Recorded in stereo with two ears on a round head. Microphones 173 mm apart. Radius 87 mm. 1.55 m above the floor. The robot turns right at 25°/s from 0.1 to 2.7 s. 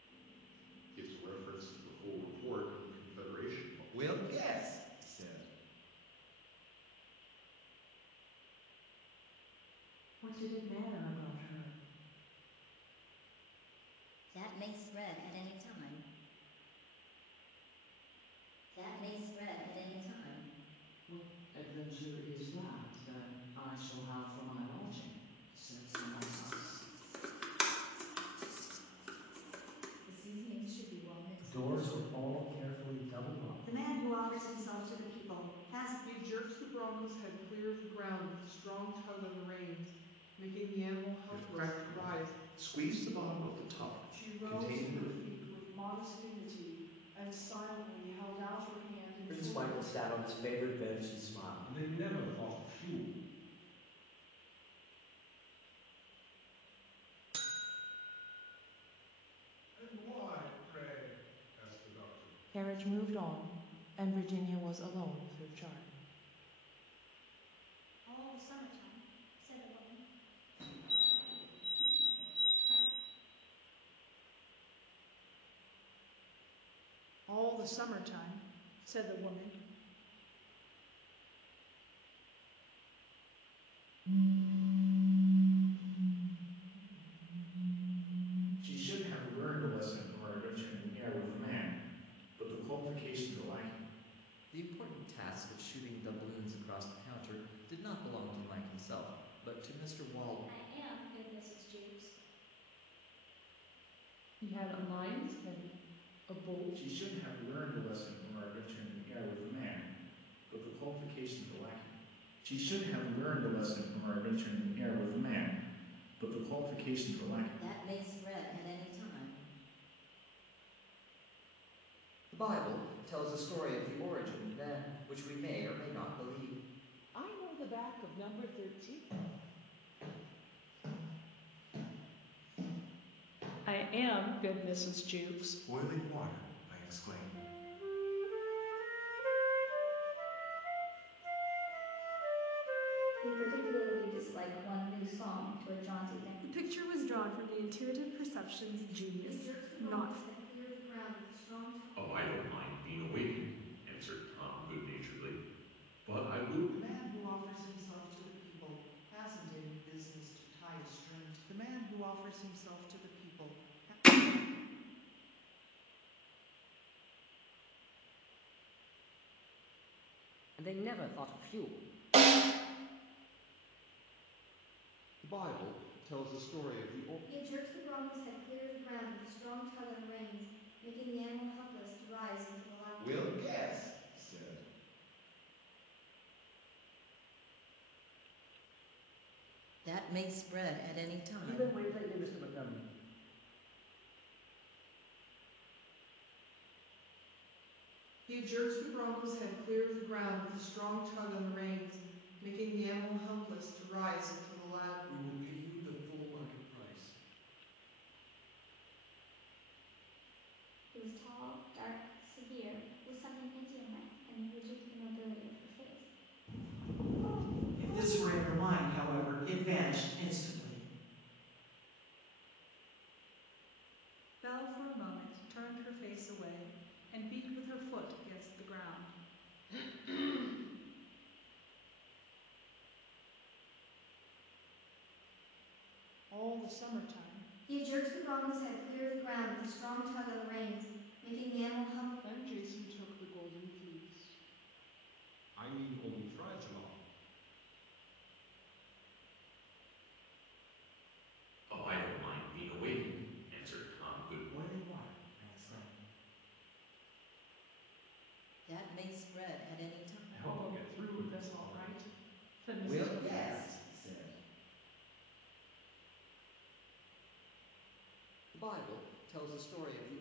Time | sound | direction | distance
1.0 | a man speaking | 140° right | 1.8 m
3.9 | a man speaking | 80° right | 1.1 m
10.2 | a woman speaking | 90° left | 1.0 m
14.3 | a woman speaking | 40° left (ahead or behind) | 0.8 m
18.8 | a woman speaking | 55° left (ahead or behind) | 3.5 m
21.1 | a woman speaking | 45° left (ahead or behind) | 1.4 m
25.9 | typing on a keyboard | 5° right (ahead or behind) | 1.0 m
30.1 | a woman speaking | 10° right (ahead or behind) | 2 m
31.4 | a man speaking | 25° left (ahead or behind) | 3 m
33.7 | a woman speaking | 80° left | 2 m
36.0 | a woman speaking | 60° left (ahead or behind) | 1.0 m
41.3 | a man speaking | 70° right (ahead or behind) | 1.6 m
44.1 | a woman speaking | 15° right (ahead or behind) | 3.5 m
49.3 | a man speaking | 20° left (ahead or behind) | 1.7 m
51.6 | a man speaking | 45° left (ahead or behind) | 3 m
57.3 | a buzzer | 30° right (ahead or behind) | 0.6 m
59.8 | a man speaking | 70° left (ahead or behind) | 2.5 m
62.5 | a woman speaking | centre (ahead or behind) | 0.9 m
68.1 | a woman speaking | 85° right | 1.7 m
70.6 | a fire alarm | 10° right (ahead or behind) | 3 m
77.3 | a woman speaking | 70° right (ahead or behind) | 0.6 m
84.1 | a pop | 65° right (ahead or behind) | 0.6 m
88.6 | a man speaking | 25° right (ahead or behind) | 3.5 m
94.5 | a man speaking | 55° left (ahead or behind) | 1.0 m
100.5 | a woman speaking | 50° right (ahead or behind) | 1.3 m
104.4 | a woman speaking | 25° left (ahead or behind) | 1.4 m
106.8 | a man speaking | 55° right (ahead or behind) | 3.5 m
112.5 | a man speaking | 50° right (ahead or behind) | 1.7 m
117.6 | a woman speaking | 10° left (ahead or behind) | 1.4 m
122.3 | a woman speaking | 5° left (ahead or behind) | 1.6 m
127.1 | a woman speaking | 30° left (ahead or behind) | 0.6 m
129.1 | footsteps | centre (ahead or behind) | 2.5 m
133.7 | a woman speaking | 35° left (ahead or behind) | 0.6 m
135.7 | a man speaking | 80° left | 1.5 m
137.3 | a flute | 15° right (ahead or behind) | 0.7 m
143.2 | a woman speaking | 20° left (ahead or behind) | 1.7 m
146.4 | a woman speaking | 75° right (ahead or behind) | 0.7 m
149.2 | a woman speaking | 20° left (ahead or behind) | 2.5 m
152.0 | a man speaking | 70° right (ahead or behind) | 2.5 m
156.7 | a woman speaking | 55° left (ahead or behind) | 2.5 m
161.5 | a woman speaking | 55° right (ahead or behind) | 0.9 m
164.0 | hammering | 5° left (ahead or behind) | 0.6 m
170.6 | a man speaking | 10° left (ahead or behind) | 0.5 m
172.1 | a snare drum | 30° right (ahead or behind) | 0.5 m
175.2 | a woman speaking | 20° left (ahead or behind) | 0.7 m
177.3 | a woman speaking | 35° left (ahead or behind) | 2.5 m
183.0 | a man speaking | 45° right (ahead or behind) | 1.9 m
189.8 | a woman speaking | 45° right (ahead or behind) | 0.6 m
191.4 | a man speaking | 15° right (ahead or behind) | 1.4 m
198.3 | a woman speaking | 55° right (ahead or behind) | 2 m
205.1 | a man speaking | 80° right | 1.9 m
210.9 | a woman speaking | 25° right (ahead or behind) | 1.3 m
216.5 | a bird | 15° left (ahead or behind) | 1.1 m
217.8 | a man speaking | 30° right (ahead or behind) | 3 m
224.4 | a woman speaking | 65° left (ahead or behind) | 1.1 m
229.7 | throat clearing | 50° left (ahead or behind) | 1.1 m
236.3 | a woman speaking | 35° right (ahead or behind) | 0.9 m
237.7 | a woman speaking | 30° left (ahead or behind) | 3.5 m
242.2 | a woman speaking | 30° left (ahead or behind) | 0.8 m
245.6 | a man speaking | 75° right (ahead or behind) | 1.2 m
251.7 | a man speaking | 75° right (ahead or behind) | 3.5 m
254.5 | a man speaking | 60° right (ahead or behind) | 1.0 m
258.7 | a woman speaking | 40° left (ahead or behind) | 0.9 m
260.3 | a woman speaking | 65° right (ahead or behind) | 1.7 m
262.9 | a man speaking | 65° right (ahead or behind) | 1.1 m
268.5 | a woman speaking | 25° left (ahead or behind) | 0.8 m